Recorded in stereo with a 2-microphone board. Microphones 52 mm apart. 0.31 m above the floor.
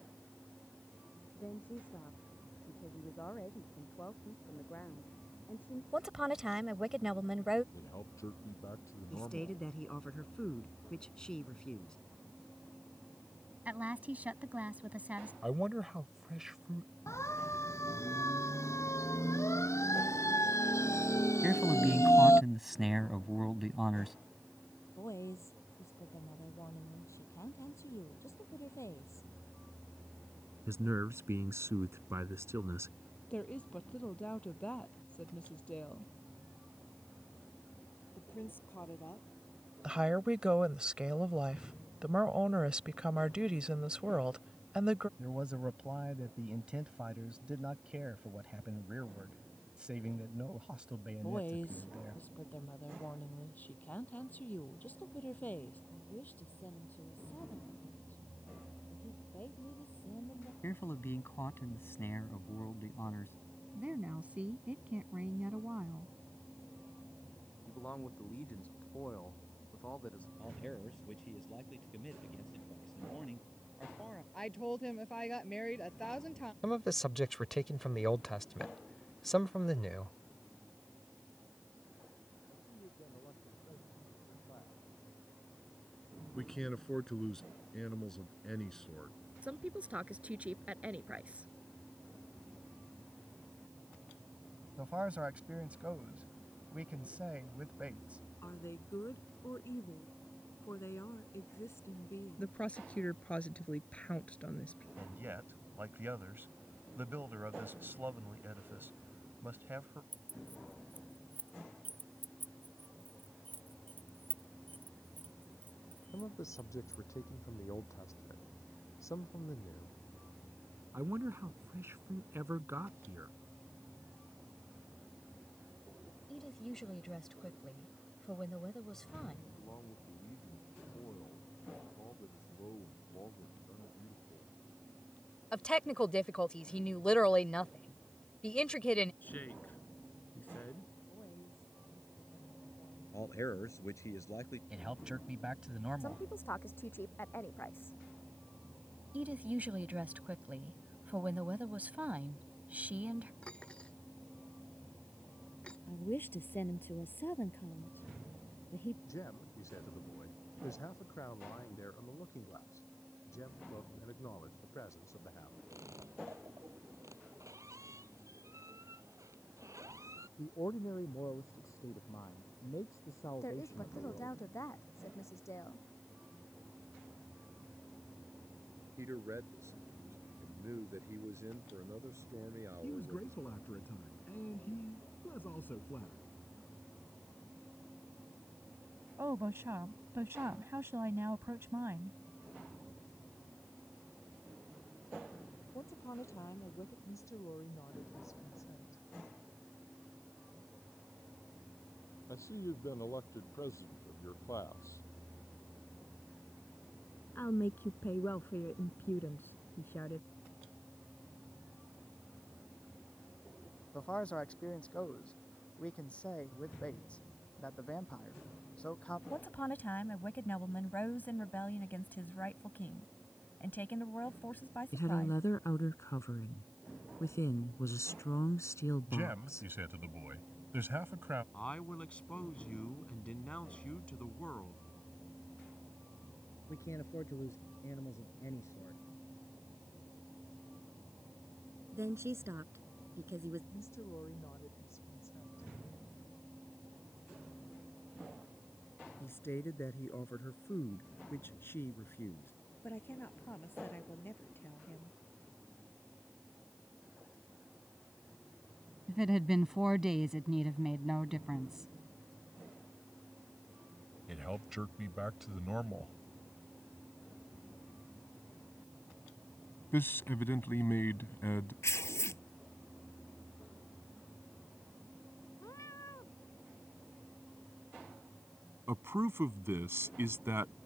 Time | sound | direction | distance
1.4 | a woman speaking | 35° left (ahead or behind) | ?
5.9 | a woman speaking | 10° right (ahead or behind) | ?
7.7 | a man speaking | 75° left (ahead or behind) | ?
9.1 | a woman speaking | 15° left (ahead or behind) | ?
13.7 | a woman speaking | 30° right (ahead or behind) | ?
15.4 | a man speaking | 10° right (ahead or behind) | ?
17.1 | a siren | 65° left (ahead or behind) | ?
21.4 | a man speaking | 5° right (ahead or behind) | ?
25.0 | a woman speaking | 70° left (ahead or behind) | ?
30.7 | a man speaking | 60° right (ahead or behind) | ?
33.3 | a woman speaking | 25° left (ahead or behind) | ?
38.1 | a woman speaking | 40° left (ahead or behind) | ?
39.8 | a woman speaking | 20° right (ahead or behind) | ?
45.2 | a man speaking | 20° right (ahead or behind) | ?
51.2 | a woman speaking | 35° left (ahead or behind) | ?
55.9 | a woman speaking | 35° left (ahead or behind) | ?
60.6 | a man speaking | 50° left (ahead or behind) | ?
63.8 | a woman speaking | 25° right (ahead or behind) | ?
67.7 | a man speaking | 25° left (ahead or behind) | ?
70.4 | a man speaking | 10° left (ahead or behind) | ?
74.3 | a woman speaking | 10° left (ahead or behind) | ?
76.6 | a man speaking | 5° left (ahead or behind) | ?
82.5 | a man speaking | 75° left (ahead or behind) | ?
86.3 | a man speaking | 10° left (ahead or behind) | ?
89.4 | a woman speaking | 25° right (ahead or behind) | ?
94.8 | a man speaking | 25° right (ahead or behind) | ?
98.4 | a woman speaking | 65° left (ahead or behind) | ?
102.4 | a woman speaking | 25° left (ahead or behind) | ?
105.0 | a man speaking | 45° right (ahead or behind) | ?
110.1 | keys jangling | 35° left (ahead or behind) | ?
116.1 | a man speaking | 85° left | ?
120.9 | a man speaking | 55° right (ahead or behind) | ?
126.3 | a woman speaking | 10° left (ahead or behind) | ?
129.5 | a man speaking | 55° left (ahead or behind) | ?
135.5 | a woman speaking | 20° left (ahead or behind) | ?
139.2 | a woman speaking | 35° left (ahead or behind) | ?
141.1 | a woman speaking | 55° left (ahead or behind) | ?
143.1 | a man speaking | 80° left | ?
144.7 | a man speaking | 15° right (ahead or behind) | ?
146.0 | a woman speaking | 45° left (ahead or behind) | ?
149.1 | a woman speaking | 30° right (ahead or behind) | ?
153.4 | cutlery clinking | 20° left (ahead or behind) | ?
155.9 | a woman speaking | 45° left (ahead or behind) | ?
159.1 | a man speaking | 75° left (ahead or behind) | ?
165.7 | a squeak | 85° right | ?
170.4 | a man speaking | 85° left | ?
173.4 | a woman speaking | 70° left (ahead or behind) | ?
179.0 | a man speaking | 65° right (ahead or behind) | ?
182.8 | a man speaking | 40° left (ahead or behind) | ?
189.2 | a woman speaking | 55° right (ahead or behind) | ?
195.7 | a woman speaking | 80° left | ?
197.1 | a woman speaking | 85° left | ?
202.3 | a man speaking | 75° left (ahead or behind) | ?
207.3 | a woman speaking | 45° left (ahead or behind) | ?
213.9 | a man speaking | 20° left (ahead or behind) | ?
219.3 | a woman speaking | 40° left (ahead or behind) | ?
224.9 | a woman speaking | 65° left (ahead or behind) | ?
229.1 | a man speaking | 45° right (ahead or behind) | ?
231.5 | a man speaking | 25° left (ahead or behind) | ?
236.7 | a man speaking | 70° left (ahead or behind) | ?
241.9 | a woman speaking | 60° right (ahead or behind) | ?
243.7 | a woman speaking | 60° left (ahead or behind) | ?
249.2 | a woman speaking | 50° left (ahead or behind) | ?
252.8 | a woman speaking | 45° left (ahead or behind) | ?
259.1 | a woman speaking | 10° right (ahead or behind) | ?
264.3 | a man speaking | 5° right (ahead or behind) | ?
269.9 | a man speaking | 45° left (ahead or behind) | ?
271.8 | tearing paper | 65° left (ahead or behind) | ?
275.6 | a cat meowing | 85° left | ?
278.9 | a man speaking | 50° right (ahead or behind) | ?